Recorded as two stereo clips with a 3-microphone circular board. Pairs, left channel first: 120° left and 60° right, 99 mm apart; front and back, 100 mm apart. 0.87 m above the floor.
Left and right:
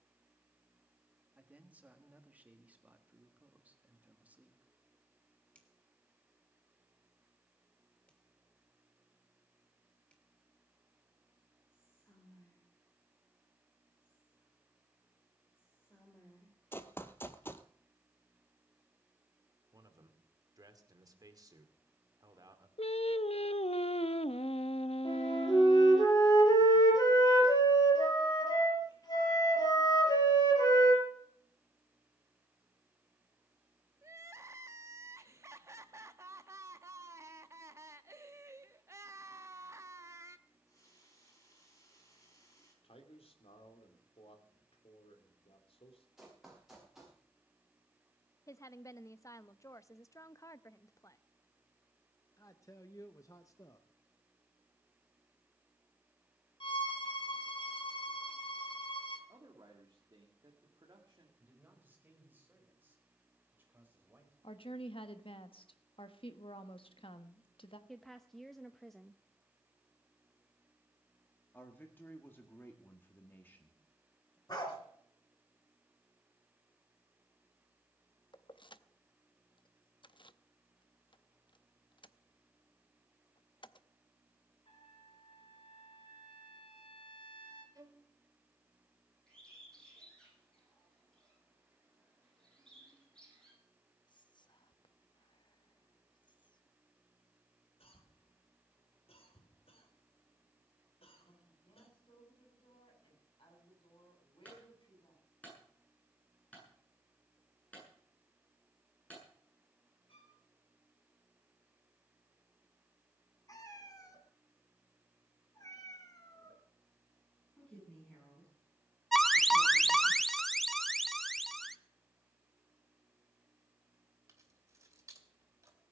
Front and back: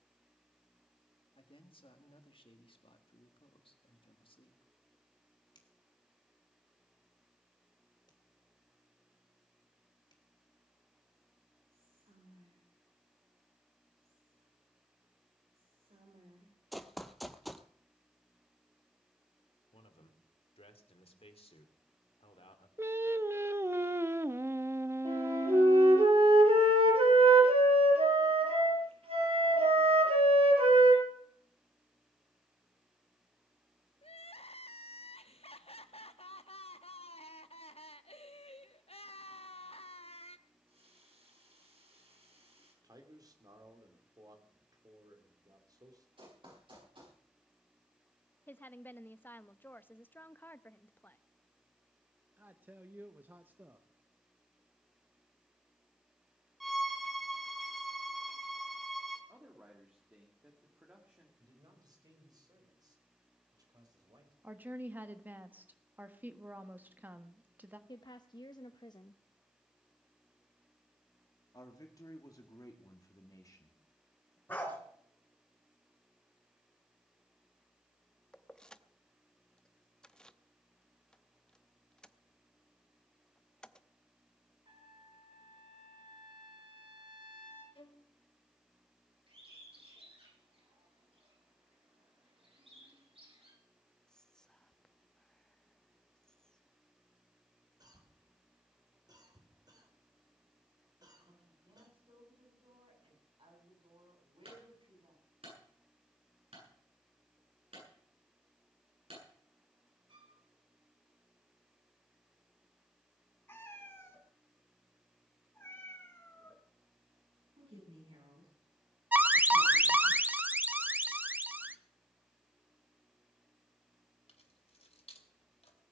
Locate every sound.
1.4 s a man speaking: 10° left, 1.8 m
5.5 s a finger snap: 45° left, 3 m
11.7 s whispering: 175° right, 3 m
16.7 s running footsteps: 90° left, 0.9 m
19.7 s a man speaking: 10° right, 2 m
22.8 s singing: 115° left, 0.5 m
25.1 s a flute: 170° left, 5.5 m
34.0 s crying: straight ahead, 0.8 m
40.5 s a running tap: 175° left, 5 m
42.8 s a man speaking: 130° left, 2.5 m
46.2 s running footsteps: 145° right, 6 m
48.5 s a woman speaking: 65° left, 0.6 m
52.4 s a man speaking: 125° left, 0.8 m
56.6 s a violin: 90° left, 3 m
59.3 s a man speaking: 105° right, 2.5 m
61.4 s a man speaking: 130° right, 4 m
64.4 s a woman speaking: 110° left, 1.3 m
67.9 s a woman speaking: 30° left, 0.6 m
71.5 s a man speaking: 50° left, 1.7 m
74.5 s a dog barking: 75° left, 4 m
78.3 s keys jangling: 80° left, 0.6 m
84.7 s a trumpet: 150° left, 5.5 m
87.8 s a violin: 15° right, 2.0 m
89.3 s a bird: 160° right, 7.5 m
94.1 s whispering: 85° left, 1.0 m
97.8 s a cough: 135° left, 4 m
101.2 s a woman speaking: 155° left, 7.5 m
104.5 s a clunk: 165° right, 9.5 m
110.1 s a violin: 145° left, 4 m
113.5 s a cat meowing: 65° left, 2.5 m
117.6 s a woman speaking: 160° right, 7 m
119.1 s an alarm: 155° right, 0.6 m
124.3 s keys jangling: straight ahead, 2.5 m